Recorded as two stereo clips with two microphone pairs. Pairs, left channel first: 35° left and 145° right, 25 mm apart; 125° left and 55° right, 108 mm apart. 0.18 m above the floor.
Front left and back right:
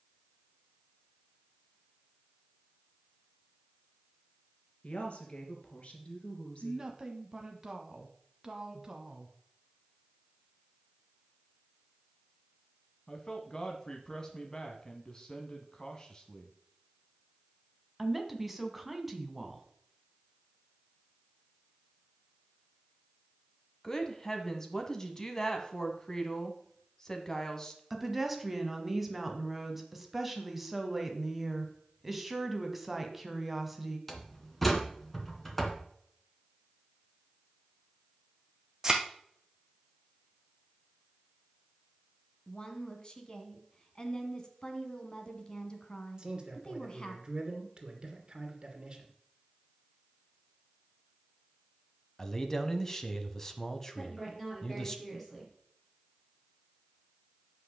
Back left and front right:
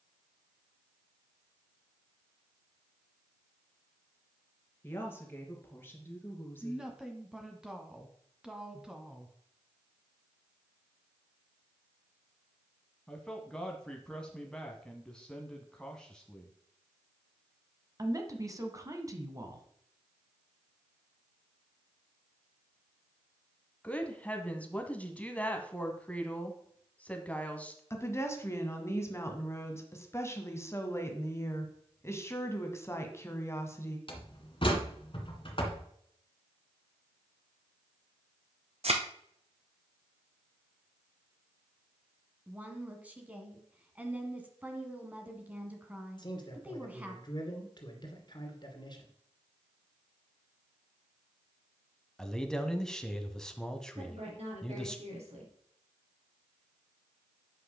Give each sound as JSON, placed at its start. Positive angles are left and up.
{"t": 4.8, "sound": "a woman speaking", "azimuth_deg": 60, "distance_m": 2.5}
{"t": 6.6, "sound": "a woman speaking", "azimuth_deg": -135, "distance_m": 1.1}
{"t": 13.1, "sound": "a man speaking", "azimuth_deg": 55, "distance_m": 1.3}
{"t": 18.0, "sound": "a woman speaking", "azimuth_deg": -65, "distance_m": 1.4}
{"t": 23.8, "sound": "a woman speaking", "azimuth_deg": 65, "distance_m": 1.4}
{"t": 27.9, "sound": "a woman speaking", "azimuth_deg": 140, "distance_m": 1.5}
{"t": 34.1, "sound": "a door slam", "azimuth_deg": 115, "distance_m": 1.8}
{"t": 38.8, "sound": "a thud", "azimuth_deg": -80, "distance_m": 1.3}
{"t": 42.5, "sound": "a woman speaking", "azimuth_deg": 15, "distance_m": 1.8}
{"t": 46.2, "sound": "a man speaking", "azimuth_deg": 165, "distance_m": 2.5}
{"t": 52.2, "sound": "a man speaking", "azimuth_deg": 55, "distance_m": 1.0}
{"t": 54.0, "sound": "a woman speaking", "azimuth_deg": -50, "distance_m": 4.5}